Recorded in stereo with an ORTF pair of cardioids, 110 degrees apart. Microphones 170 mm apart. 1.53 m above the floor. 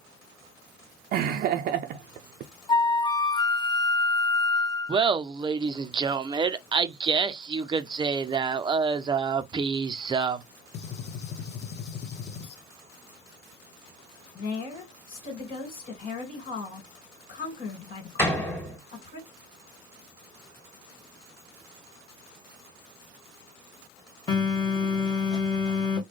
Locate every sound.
1.1 s laughter: 55° right, 0.5 m
2.7 s a flute: 25° left, 0.5 m
4.9 s laughter: 25° right, 0.6 m
10.7 s a gunshot: 65° left, 1.1 m
14.3 s a woman speaking: 55° left, 2 m
18.2 s a door slam: 15° left, 2 m
24.3 s a phone buzzing: 20° left, 1.1 m